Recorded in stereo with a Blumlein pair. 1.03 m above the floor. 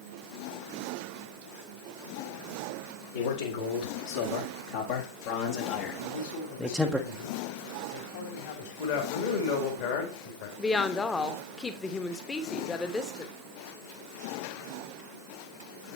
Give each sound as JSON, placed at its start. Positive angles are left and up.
{"t": 3.1, "sound": "a man speaking", "azimuth_deg": 65, "distance_m": 2.5}
{"t": 6.0, "sound": "a man speaking", "azimuth_deg": 55, "distance_m": 3.5}
{"t": 8.8, "sound": "a man speaking", "azimuth_deg": 50, "distance_m": 2.0}
{"t": 10.6, "sound": "a woman speaking", "azimuth_deg": 15, "distance_m": 1.2}